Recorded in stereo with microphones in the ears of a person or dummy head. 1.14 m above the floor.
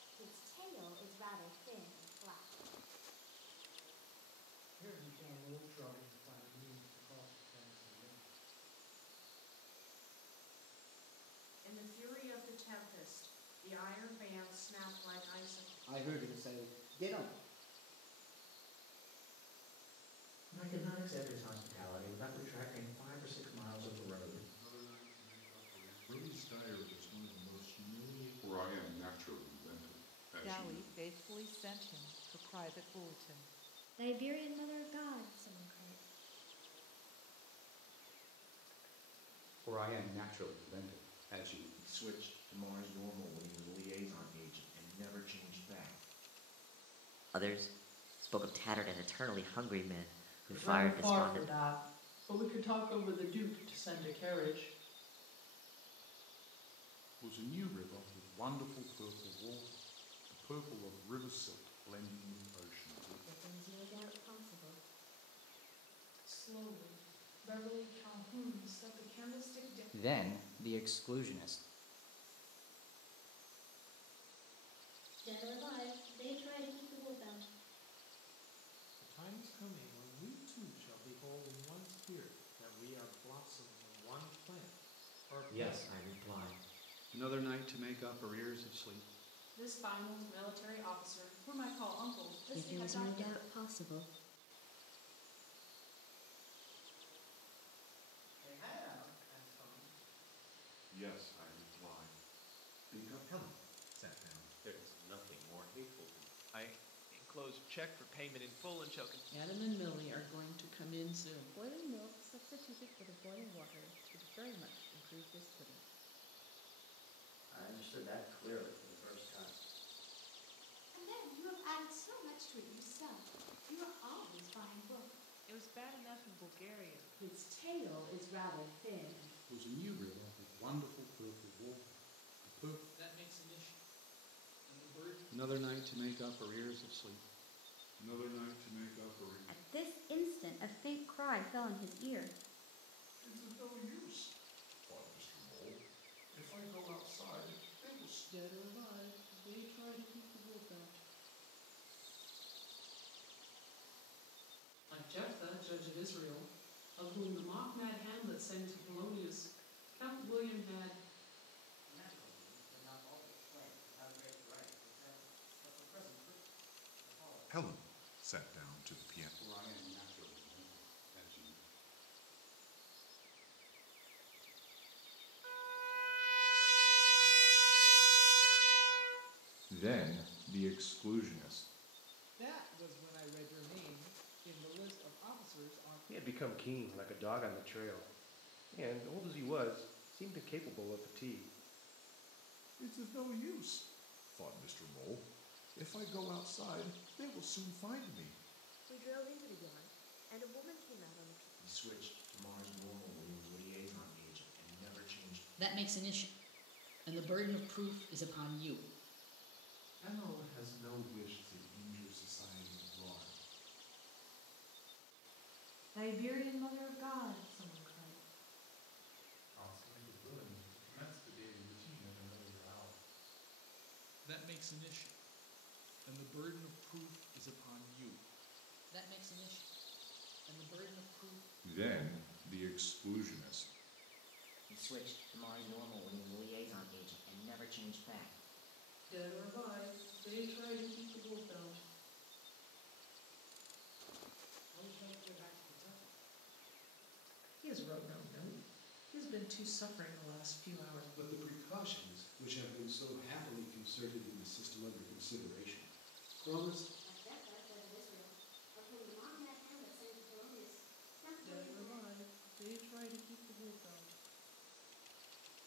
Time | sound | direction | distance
0.2 | a woman speaking | 25° right (ahead or behind) | 1.1 m
4.8 | a man speaking | 5° right (ahead or behind) | 1.4 m
11.6 | a woman speaking | 50° left (ahead or behind) | 1.9 m
15.9 | a man speaking | 20° right (ahead or behind) | 0.7 m
20.5 | a man speaking | 30° left (ahead or behind) | 4.5 m
24.5 | a man speaking | 55° left (ahead or behind) | 4.5 m
26.1 | a man speaking | 65° left (ahead or behind) | 1.6 m
28.4 | a man speaking | 20° left (ahead or behind) | 1.9 m
30.4 | a woman speaking | 5° left (ahead or behind) | 0.5 m
34.0 | a woman speaking | 35° right (ahead or behind) | 0.6 m
39.7 | a man speaking | 15° right (ahead or behind) | 1.1 m
41.8 | a man speaking | 15° right (ahead or behind) | 1.0 m
47.3 | a man speaking | 15° right (ahead or behind) | 0.5 m
50.5 | a woman speaking | 5° left (ahead or behind) | 4 m
57.2 | a man speaking | 5° left (ahead or behind) | 0.8 m
63.3 | a woman speaking | 15° right (ahead or behind) | 1.3 m
66.3 | a woman speaking | 5° left (ahead or behind) | 3 m
69.9 | a man speaking | 15° left (ahead or behind) | 0.5 m
75.2 | a woman speaking | 10° right (ahead or behind) | 3 m
79.0 | a man speaking | 25° left (ahead or behind) | 0.9 m
85.5 | a man speaking | 45° right (ahead or behind) | 0.8 m
87.1 | a man speaking | 10° right (ahead or behind) | 0.9 m
89.6 | a woman speaking | 15° left (ahead or behind) | 2.5 m
92.5 | a woman speaking | 40° left (ahead or behind) | 0.8 m
98.4 | a man speaking | 20° left (ahead or behind) | 3.5 m
100.9 | a man speaking | 5° right (ahead or behind) | 1.6 m
103.3 | a man speaking | 70° right (ahead or behind) | 0.8 m
104.6 | a man speaking | 15° right (ahead or behind) | 1.0 m
106.5 | a man speaking | centre (ahead or behind) | 0.6 m
109.3 | a woman speaking | 35° left (ahead or behind) | 0.9 m
111.6 | a woman speaking | 10° right (ahead or behind) | 0.5 m
117.5 | a man speaking | 35° left (ahead or behind) | 3 m
120.9 | a woman speaking | 80° left | 1.7 m
125.5 | a woman speaking | 5° right (ahead or behind) | 0.9 m
127.2 | a woman speaking | 45° right (ahead or behind) | 0.9 m
129.5 | a man speaking | 60° right (ahead or behind) | 0.7 m
132.9 | a man speaking | 55° left (ahead or behind) | 2.5 m
135.3 | a man speaking | 25° right (ahead or behind) | 0.6 m
138.0 | a man speaking | 40° left (ahead or behind) | 1.2 m
139.5 | a woman speaking | 25° left (ahead or behind) | 0.8 m
143.2 | a man speaking | 25° left (ahead or behind) | 5 m
148.3 | a woman speaking | 35° right (ahead or behind) | 0.9 m
154.9 | a woman speaking | 40° left (ahead or behind) | 4 m
161.9 | a man speaking | 10° left (ahead or behind) | 4 m
167.5 | a man speaking | 70° left (ahead or behind) | 0.6 m
169.4 | a man speaking | 20° right (ahead or behind) | 1.8 m
175.4 | a trumpet | 45° right (ahead or behind) | 0.7 m
179.7 | a man speaking | centre (ahead or behind) | 0.5 m
182.4 | a woman speaking | 60° right (ahead or behind) | 0.5 m
186.1 | a man speaking | 5° left (ahead or behind) | 0.6 m
192.8 | a man speaking | 15° left (ahead or behind) | 0.6 m
198.9 | a woman speaking | 50° left (ahead or behind) | 0.7 m
201.6 | a man speaking | 30° left (ahead or behind) | 2 m
205.6 | a man speaking | 35° right (ahead or behind) | 0.8 m
210.0 | a man speaking | 10° left (ahead or behind) | 4.5 m
215.9 | a woman speaking | 10° right (ahead or behind) | 1.8 m
219.5 | a man speaking | 55° left (ahead or behind) | 4.5 m
224.2 | a man speaking | 60° right (ahead or behind) | 0.5 m
228.9 | a man speaking | 25° right (ahead or behind) | 1.0 m
231.6 | a man speaking | 55° right (ahead or behind) | 0.6 m
234.7 | a man speaking | 20° left (ahead or behind) | 1.2 m
239.1 | a woman speaking | 20° left (ahead or behind) | 3.5 m
244.7 | a man speaking | 45° left (ahead or behind) | 1.7 m
247.6 | a woman speaking | 65° left (ahead or behind) | 1.3 m
251.2 | a man speaking | 40° left (ahead or behind) | 2.0 m
257.1 | a woman speaking | 25° left (ahead or behind) | 3 m
261.4 | a woman speaking | 10° right (ahead or behind) | 1.2 m